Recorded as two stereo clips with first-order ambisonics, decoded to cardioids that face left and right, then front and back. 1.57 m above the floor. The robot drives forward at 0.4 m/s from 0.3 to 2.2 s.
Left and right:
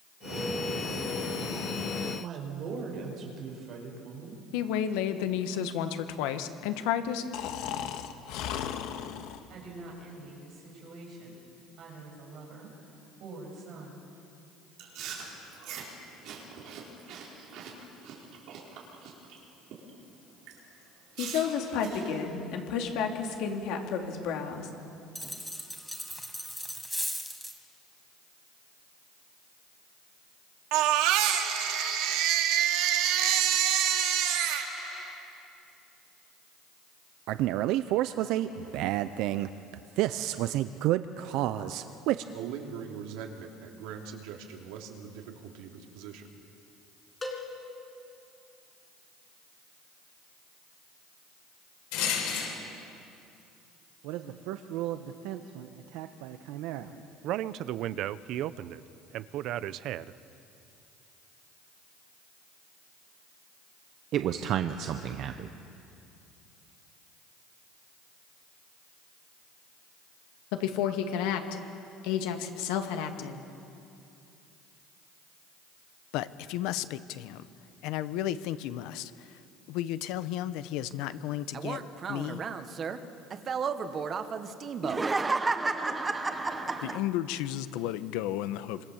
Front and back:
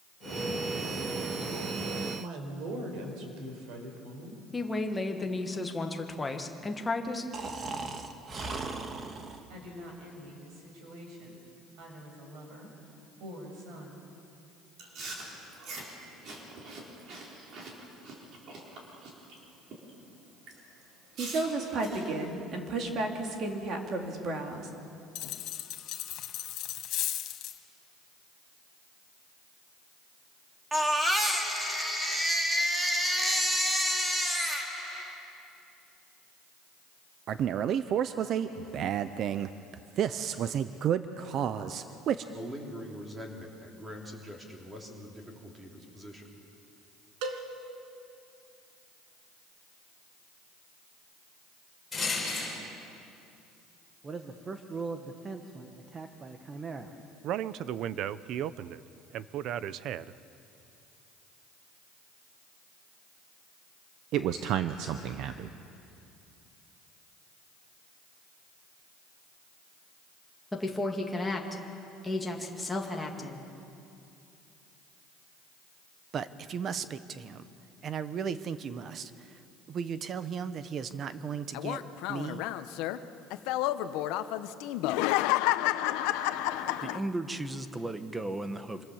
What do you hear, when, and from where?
2.2 s a woman speaking: 140° right, 5 m
4.5 s a woman speaking: 80° left, 1.5 m
7.3 s snoring: 115° left, 1.4 m
9.5 s a woman speaking: 140° right, 7 m
14.8 s chewing: 130° right, 4.5 m
21.2 s a woman speaking: 125° left, 3 m
25.1 s a dropped coin: straight ahead, 1.9 m
30.7 s a baby crying: 100° right, 1.9 m
37.3 s a man speaking: 125° right, 0.5 m
42.3 s a man speaking: 100° right, 3 m
47.2 s a cowbell: 165° left, 3 m
51.9 s a rattle: 80° left, 6 m
54.0 s a man speaking: 110° right, 1.1 m
57.2 s a man speaking: 135° right, 0.7 m
64.1 s a man speaking: 140° right, 0.8 m
70.5 s a woman speaking: 85° left, 2 m
76.1 s a man speaking: 120° left, 0.9 m
81.5 s a man speaking: 25° right, 1.3 m
84.8 s laughter: 10° right, 1.1 m
86.8 s a man speaking: 100° left, 1.0 m